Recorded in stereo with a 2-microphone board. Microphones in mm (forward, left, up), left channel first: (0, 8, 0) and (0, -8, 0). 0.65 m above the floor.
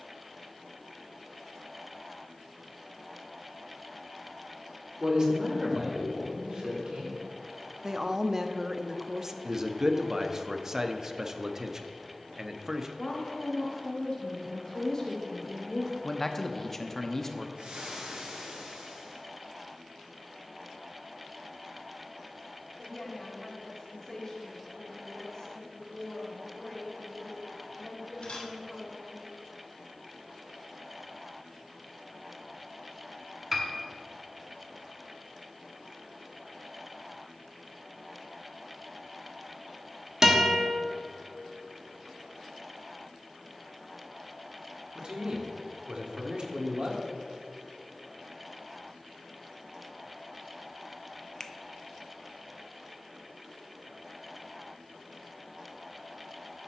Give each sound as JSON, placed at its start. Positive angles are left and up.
{"t": 5.0, "sound": "a man speaking", "side_deg": -50, "distance_m": 2.0}
{"t": 7.8, "sound": "a woman speaking", "side_deg": -25, "distance_m": 0.7}
{"t": 9.4, "sound": "a man speaking", "side_deg": -25, "distance_m": 0.6}
{"t": 13.0, "sound": "a woman speaking", "side_deg": 35, "distance_m": 2.5}
{"t": 16.0, "sound": "a man speaking", "side_deg": 20, "distance_m": 0.8}
{"t": 17.6, "sound": "frying", "side_deg": -80, "distance_m": 3.5}
{"t": 22.8, "sound": "a woman speaking", "side_deg": 25, "distance_m": 3.0}
{"t": 28.2, "sound": "a camera shutter", "side_deg": 65, "distance_m": 2.5}
{"t": 33.5, "sound": "a piano", "side_deg": -10, "distance_m": 1.2}
{"t": 40.2, "sound": "a guitar", "side_deg": -20, "distance_m": 1.4}
{"t": 45.0, "sound": "a man speaking", "side_deg": -50, "distance_m": 1.5}
{"t": 51.4, "sound": "a finger snap", "side_deg": 40, "distance_m": 0.6}